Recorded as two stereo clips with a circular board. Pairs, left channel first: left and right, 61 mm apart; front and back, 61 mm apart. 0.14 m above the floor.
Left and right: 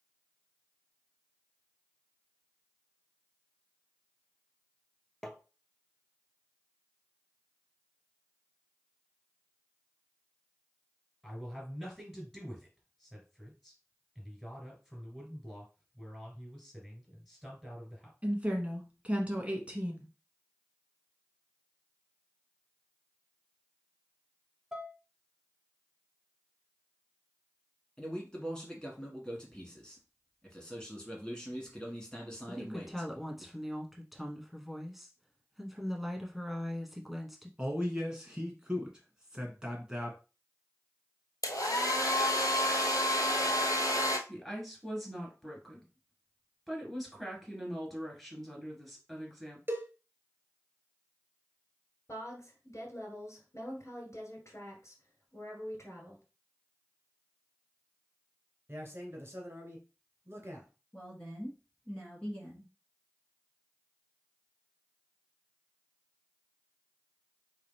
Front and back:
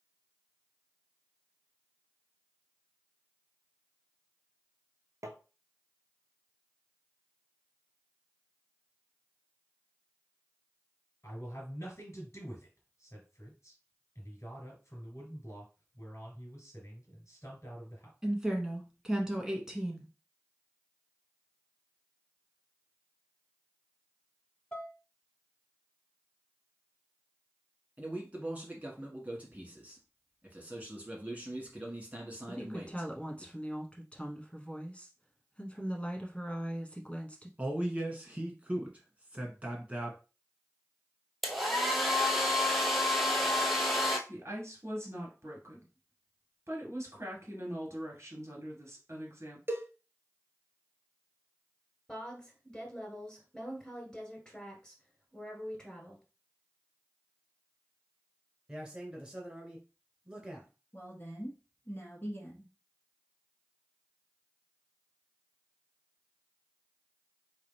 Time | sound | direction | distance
5.2 | tapping | 170° left | 0.6 m
11.2 | a man speaking | straight ahead | 2.5 m
18.2 | a woman speaking | 115° right | 1.2 m
24.7 | dishes clattering | 25° right | 0.8 m
28.0 | a man speaking | 150° left | 1.7 m
32.5 | a woman speaking | 5° right | 1.0 m
37.6 | a man speaking | 150° right | 1.2 m
41.4 | a hair dryer | 90° left | 0.8 m
44.3 | a woman speaking | straight behind | 1.9 m
49.7 | a cowbell | 135° right | 0.8 m
52.1 | a woman speaking | 75° left | 2 m
58.7 | a man speaking | 110° right | 2.0 m
60.9 | a woman speaking | 25° left | 1.6 m